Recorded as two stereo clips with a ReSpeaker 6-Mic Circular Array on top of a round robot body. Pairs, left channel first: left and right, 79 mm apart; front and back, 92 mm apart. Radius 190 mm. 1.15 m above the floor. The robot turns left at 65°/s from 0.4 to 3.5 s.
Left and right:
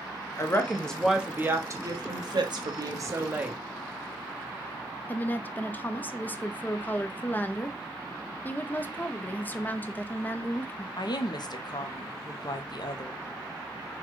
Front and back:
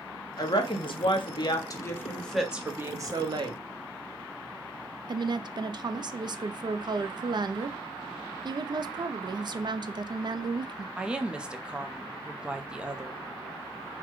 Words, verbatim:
I reckon his wife would be apt to give him fits for being so late. Had Minette been a Thomas, a whiskered, fur-collared philander, he would most probably have surmounted that unmanly weakness. I am Mister Cromwell, replied the other.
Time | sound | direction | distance
0.4 | a woman speaking | 40° left | 1.0 m
5.1 | a woman speaking | 150° left | 0.6 m
11.0 | a woman speaking | 100° left | 0.7 m